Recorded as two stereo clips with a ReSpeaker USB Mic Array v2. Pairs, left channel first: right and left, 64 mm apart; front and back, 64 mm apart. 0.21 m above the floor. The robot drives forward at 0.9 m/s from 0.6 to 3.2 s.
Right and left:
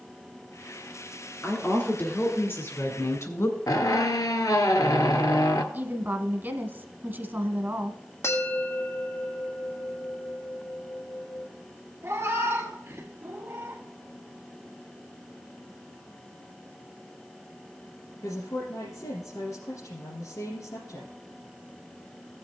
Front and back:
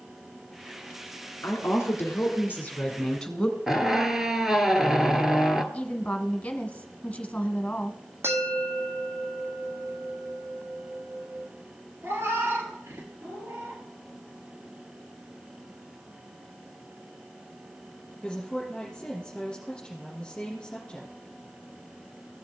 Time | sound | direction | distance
1.4 | a woman speaking | 30° right | 2.5 m
3.7 | a squeak | 95° right | 0.9 m
5.7 | a woman speaking | 60° left | 1.2 m
8.2 | a bell | 130° right | 1.4 m
12.0 | a cat meowing | 140° left | 1.9 m
18.2 | a woman speaking | 70° right | 3.5 m